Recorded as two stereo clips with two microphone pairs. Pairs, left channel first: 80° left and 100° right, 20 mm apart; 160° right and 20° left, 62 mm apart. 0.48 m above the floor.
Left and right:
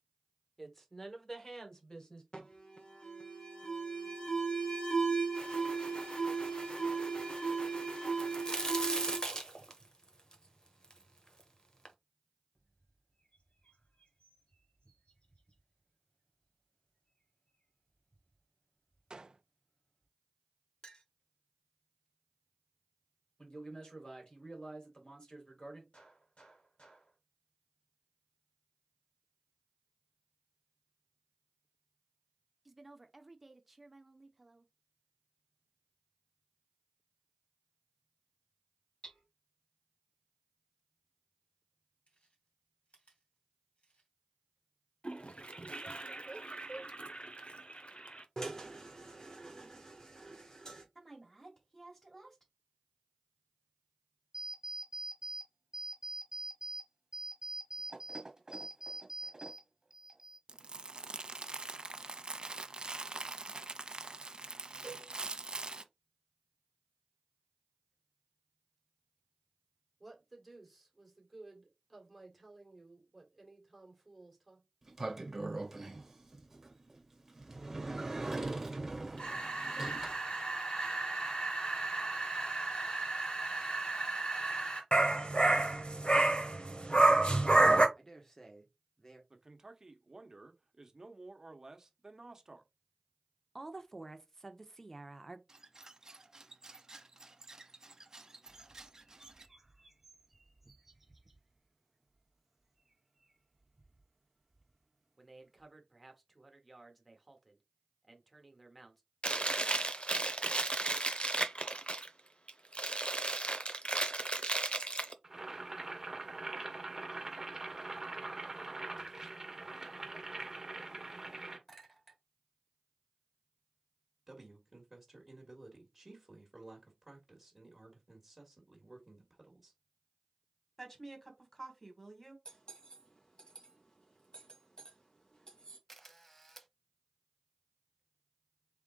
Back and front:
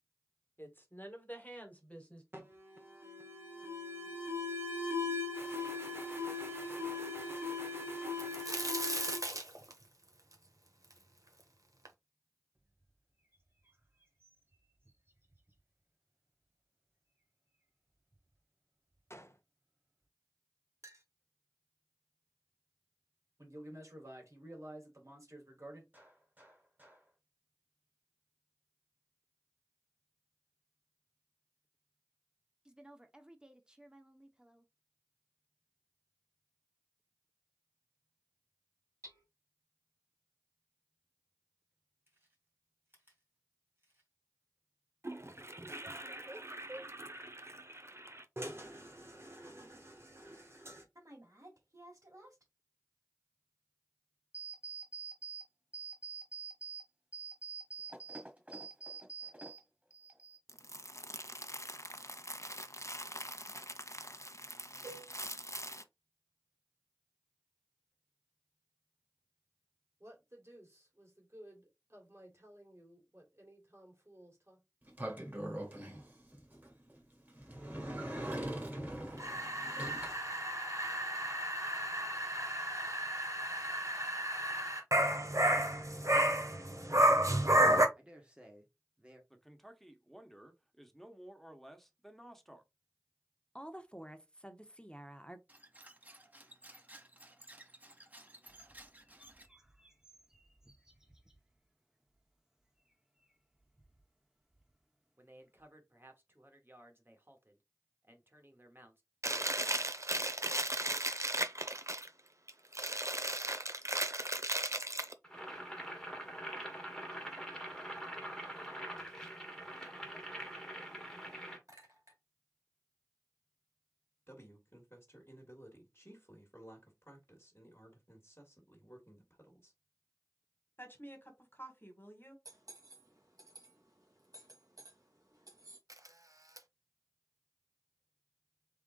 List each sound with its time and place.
0.6 s a woman speaking: 160° left, 1.3 m; by 2.2 s 130° left, 1.8 m
2.3 s an alarm: 60° left, 1.1 m
8.2 s a crack: 30° left, 1.0 m
12.6 s a bird: 70° left, 0.8 m
19.1 s a gunshot: 135° right, 0.6 m
20.8 s a clink: 40° left, 1.0 m
23.4 s a man speaking: 35° left, 2.5 m
25.9 s a gunshot: 75° left, 2.5 m
32.6 s a woman speaking: 35° right, 0.8 m
39.0 s hammering: 45° left, 2.5 m
42.1 s chewing: 70° left, 2.5 m
45.0 s a toilet flushing: 60° left, 0.6 m
48.4 s a drill: 30° left, 1.2 m
51.0 s a woman speaking: 5° left, 1.9 m
54.3 s an alarm clock: 45° right, 1.3 m
60.5 s crumpling: 145° right, 0.5 m
64.8 s a cowbell: 45° left, 2.5 m
70.0 s a woman speaking: 5° right, 2 m
74.8 s a sliding door: 35° right, 1.6 m
79.2 s breathing: 45° left, 3 m
84.9 s a dog barking: 50° left, 0.9 m
88.0 s a man speaking: 55° left, 1.2 m
89.3 s a man speaking: 80° right, 0.9 m
93.5 s a woman speaking: 140° left, 0.8 m
95.5 s a squeak: 40° right, 0.7 m
98.5 s a bird: 45° right, 0.8 m
105.2 s a man speaking: 10° right, 1.2 m
109.2 s chewing: 55° left, 0.6 m
115.2 s boiling: 95° right, 1.5 m
121.7 s a clink: straight ahead, 2 m
124.3 s a man speaking: 175° left, 1.6 m
130.8 s a woman speaking: 150° left, 1.6 m
132.4 s cutlery clinking: 30° left, 1.7 m
135.9 s a camera shutter: 5° left, 0.7 m